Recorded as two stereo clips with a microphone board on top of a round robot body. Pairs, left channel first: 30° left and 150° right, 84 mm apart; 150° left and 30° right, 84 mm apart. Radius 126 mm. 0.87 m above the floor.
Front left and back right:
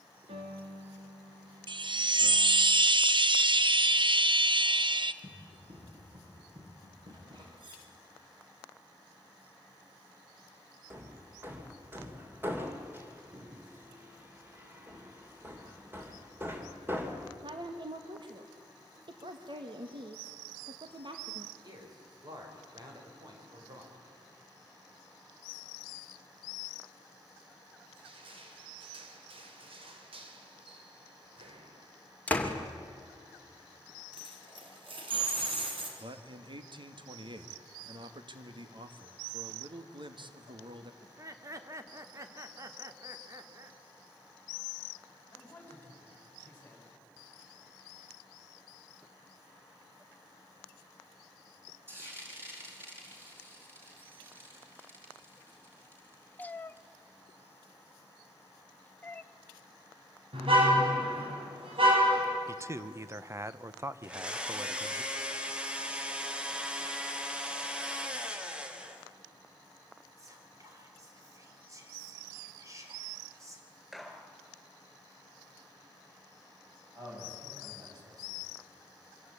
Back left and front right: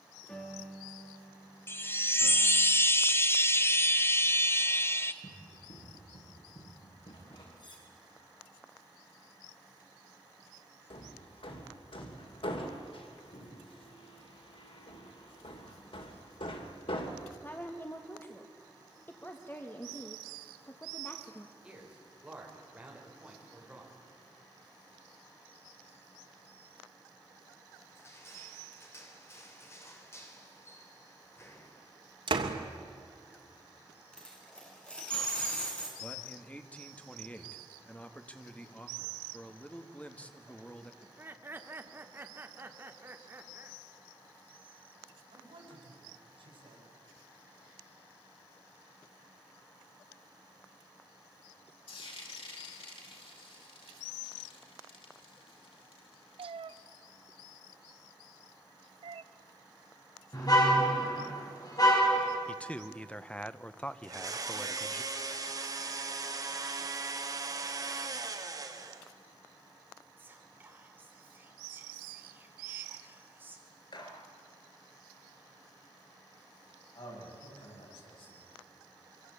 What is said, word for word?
Indeed. But what's an accident? Ears, large, round at the point, or drawn. But in eighteen twenty-eight, an opportunity offered for a little glimpse of the world at the... He too either had or thought he had political needs.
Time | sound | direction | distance
0.3 | a piano | 135° right | 2.5 m
1.7 | a chime | 150° right | 1.2 m
5.2 | running footsteps | 175° left | 8.5 m
7.6 | cutlery clinking | straight behind | 5.5 m
10.9 | hammering | 145° left | 3 m
17.4 | a woman speaking | 145° right | 1.8 m
21.6 | a man speaking | 110° right | 5 m
27.9 | crushing | 150° right | 3.5 m
32.3 | a door slam | 40° right | 2.5 m
34.1 | a dropped coin | 130° right | 4.5 m
36.0 | a man speaking | 135° right | 2.0 m
41.0 | laughter | 95° right | 2 m
45.3 | a man speaking | 40° right | 7.5 m
51.9 | frying | 145° left | 4.5 m
56.4 | a cat meowing | 40° right | 0.5 m
60.3 | a car horn | 165° right | 5 m
62.5 | a man speaking | 145° right | 1.0 m
64.0 | a blender | 70° right | 2.5 m
70.2 | whispering | 95° right | 4.5 m
73.9 | a gunshot | 125° left | 4.5 m
77.0 | a man speaking | 165° left | 8 m